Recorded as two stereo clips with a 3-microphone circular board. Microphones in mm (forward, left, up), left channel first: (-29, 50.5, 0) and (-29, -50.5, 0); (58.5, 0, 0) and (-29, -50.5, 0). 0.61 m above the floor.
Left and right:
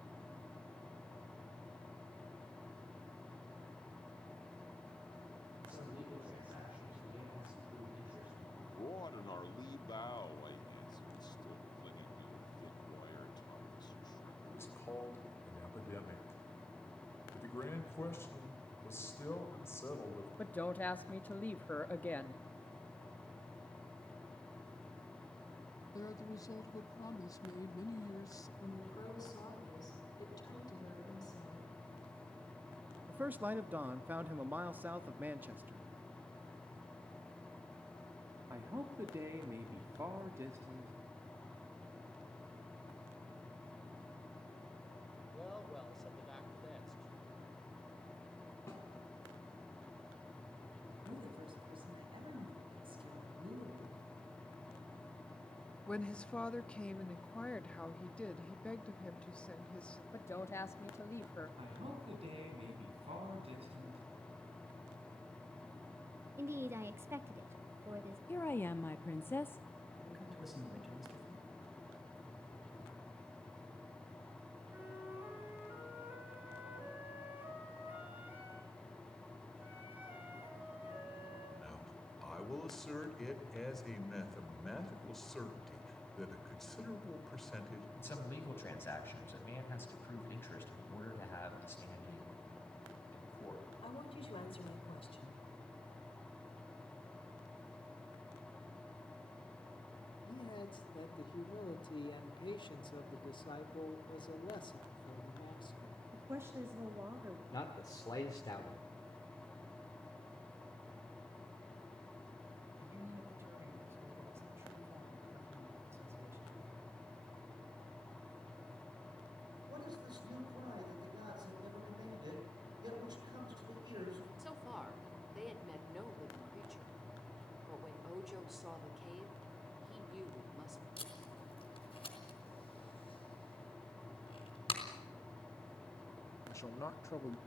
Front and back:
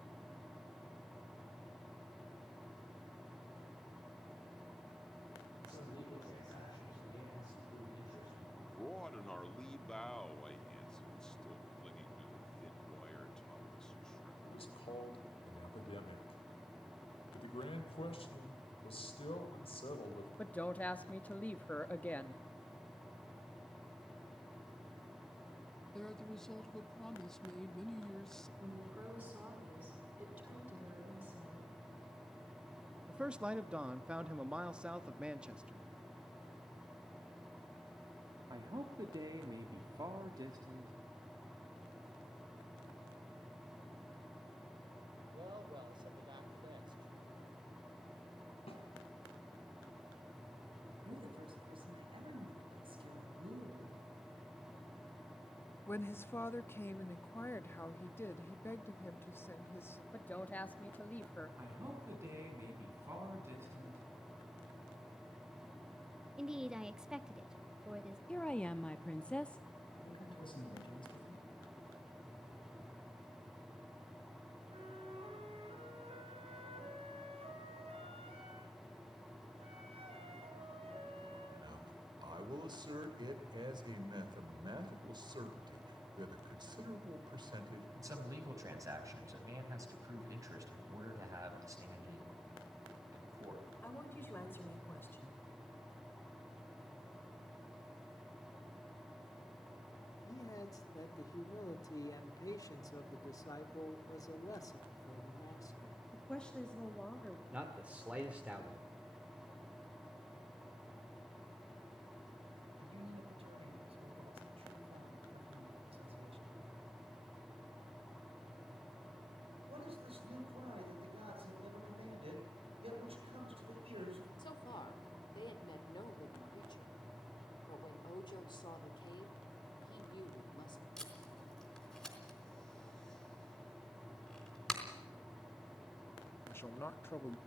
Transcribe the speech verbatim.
Broad in our lee bow, I answered, still clinging to the thick wire Thomas triple. It was called an epidemic. But the grand question was still unsettled. But don't ask me to leave her again. They are the result of a promise made many years in the early Sagas. It told him their lesson. The first light of dawn found him a mile south of Manchester. I hope the day may be far distant. Well, well, said the doctor next. You're the first person I ever met that still knew. When his father came and inquired how he did, he begged of him to send his... But don't ask me to leave her. I hope the day may be far distant. Indeed, I expected it. For it is... Here I am, my princess. Come to us in the Josephine. Now, I will assert it as a mathematical certainty that a considerable percentage... In some legal transactions, a man has to prove interest in order to have a standing in court. I want you to answer my question. That the humility and patience of the disciple was a lesson for the master. The question is no longer... Not the slightest doubt. What is this new cry that the gods have never demanded, yet which comes to the ears? So far, they had met no living creature. But when Ojo saw the cave, he knew it must be. I shall not trouble you.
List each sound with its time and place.
5.6 s a man speaking: 25° right, 8.5 m
8.7 s a man speaking: 110° left, 1.0 m
14.4 s a man speaking: 25° left, 3 m
20.4 s a woman speaking: 65° left, 0.6 m
25.9 s a woman speaking: 115° left, 0.8 m
28.6 s a woman speaking: 140° left, 6 m
33.1 s a man speaking: 95° right, 0.6 m
38.5 s a man speaking: 135° right, 1.3 m
45.3 s a woman speaking: 175° left, 2.5 m
48.7 s a snare drum: 25° left, 4.5 m
51.0 s a woman speaking: 120° right, 4 m
55.9 s a woman speaking: 30° left, 0.5 m
60.1 s a woman speaking: 85° left, 0.8 m
61.6 s a man speaking: 85° right, 6 m
66.4 s a woman speaking: 75° right, 0.8 m
68.3 s a woman speaking: 90° left, 0.6 m
70.0 s a man speaking: 5° right, 4 m
74.7 s a flute: 160° right, 4 m
81.6 s a man speaking: 175° left, 3 m
88.0 s a man speaking: 155° left, 4.5 m
93.8 s a woman speaking: 100° left, 3 m
100.3 s a man speaking: 75° left, 1.5 m
106.1 s a woman speaking: 45° right, 1.4 m
107.5 s a man speaking: 135° left, 1.6 m
112.8 s a man speaking: 155° right, 3 m
119.7 s a man speaking: 130° right, 8 m
124.4 s a woman speaking: 5° right, 1.8 m
131.0 s tape being pulled: 115° left, 4 m
136.5 s a man speaking: 70° left, 0.8 m